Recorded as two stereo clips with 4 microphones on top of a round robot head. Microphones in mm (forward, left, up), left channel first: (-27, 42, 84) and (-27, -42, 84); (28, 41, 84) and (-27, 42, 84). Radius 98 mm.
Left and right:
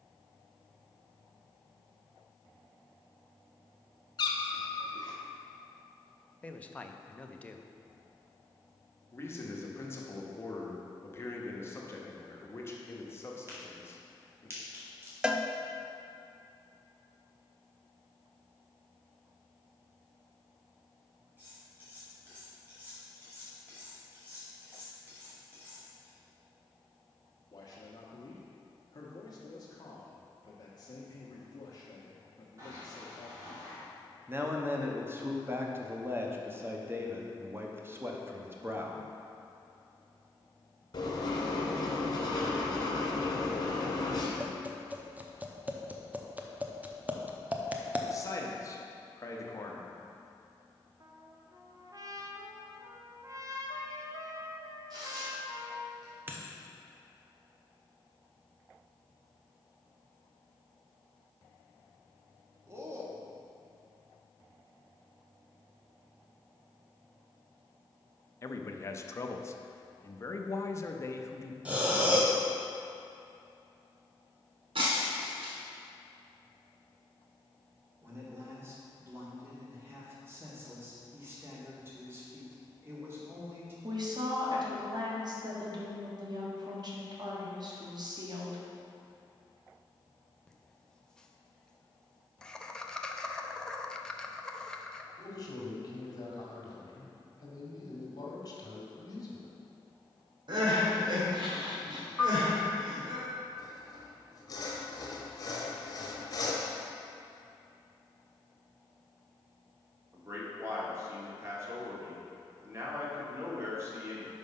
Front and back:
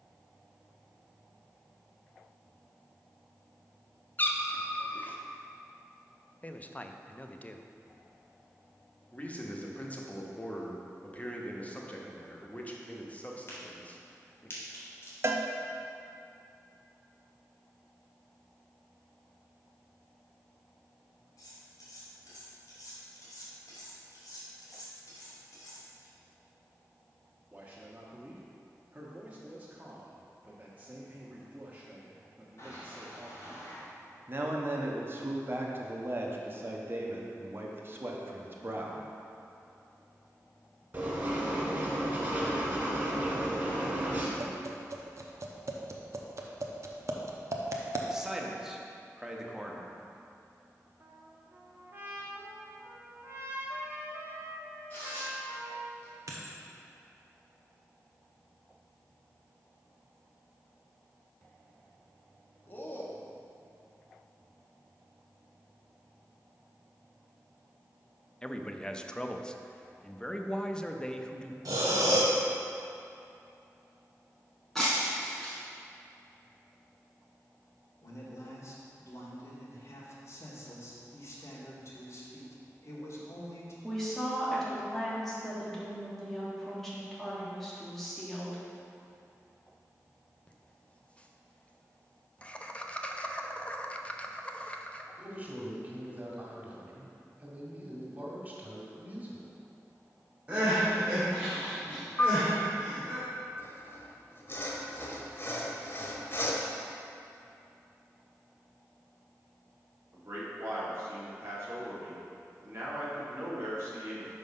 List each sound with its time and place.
4.2 s a cat meowing: 60° left, 0.7 m
6.4 s a man speaking: 35° left, 0.5 m
9.1 s a man speaking: 50° left, 1.1 m
13.5 s a crack: 35° right, 2 m
15.2 s a cowbell: 165° right, 0.6 m
21.4 s cutlery clinking: 20° right, 2.5 m
27.5 s a man speaking: 120° left, 1.0 m
32.6 s a sliding door: 40° right, 1.9 m
34.3 s a man speaking: 145° right, 1.0 m
40.9 s writing: 125° left, 1.6 m
44.4 s tapping: 160° right, 0.7 m
48.1 s a man speaking: 105° left, 1.1 m
51.0 s a trumpet: 130° right, 0.9 m
54.9 s tearing paper: 60° right, 2.5 m
56.3 s a dropped coin: 155° right, 0.9 m
62.7 s a man speaking: 45° right, 1.4 m
68.4 s a man speaking: 70° left, 0.6 m
71.7 s breathing: 160° right, 0.6 m
74.8 s breaking glass: 85° right, 0.7 m
78.0 s a man speaking: 30° right, 1.4 m
83.8 s a woman speaking: 85° right, 1.4 m
90.5 s laughter: 25° left, 0.8 m
95.2 s a man speaking: 125° left, 1.9 m
100.5 s crying: 110° right, 2.0 m
102.2 s a piano: 10° left, 0.7 m
103.6 s sawing: 45° left, 1.1 m
110.1 s a man speaking: 140° right, 1.9 m